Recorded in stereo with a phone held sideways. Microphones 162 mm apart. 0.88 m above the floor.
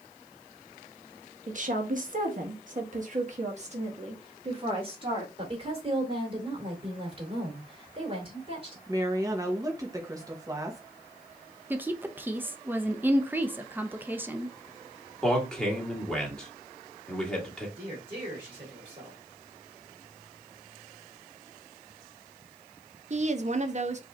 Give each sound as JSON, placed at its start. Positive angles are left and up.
{"t": 1.5, "sound": "a woman speaking", "side_deg": -50, "distance_m": 1.2}
{"t": 5.4, "sound": "a woman speaking", "side_deg": -35, "distance_m": 2.5}
{"t": 8.9, "sound": "a woman speaking", "side_deg": -20, "distance_m": 1.1}
{"t": 11.7, "sound": "a woman speaking", "side_deg": -10, "distance_m": 0.6}
{"t": 15.2, "sound": "a man speaking", "side_deg": 5, "distance_m": 1.9}
{"t": 17.8, "sound": "a man speaking", "side_deg": -30, "distance_m": 2.5}
{"t": 23.1, "sound": "a woman speaking", "side_deg": -45, "distance_m": 0.5}